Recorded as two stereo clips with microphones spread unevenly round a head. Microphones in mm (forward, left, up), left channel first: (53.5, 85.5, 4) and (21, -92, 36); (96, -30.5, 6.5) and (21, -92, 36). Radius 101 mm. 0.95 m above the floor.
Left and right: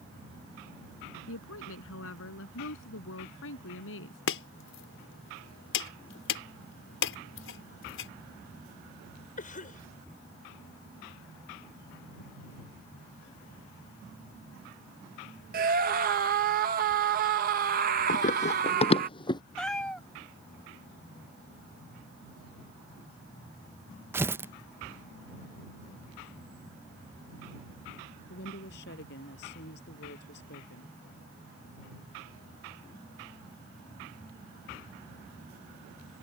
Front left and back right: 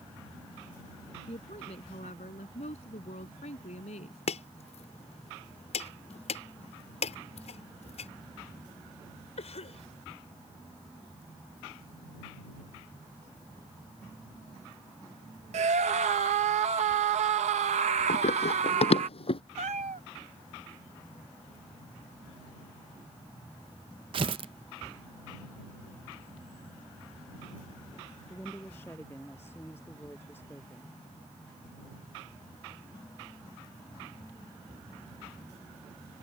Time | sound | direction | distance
1.3 | a woman speaking | 90° left | ?
4.3 | chopping | 70° left | ?
9.4 | a cough | 35° left | ?
15.5 | a scream | 150° right | ?
18.1 | running footsteps | 30° left | ?
19.6 | a cat meowing | 170° left | ?
24.1 | tearing paper | 175° left | ?
28.3 | a woman speaking | 120° left | ?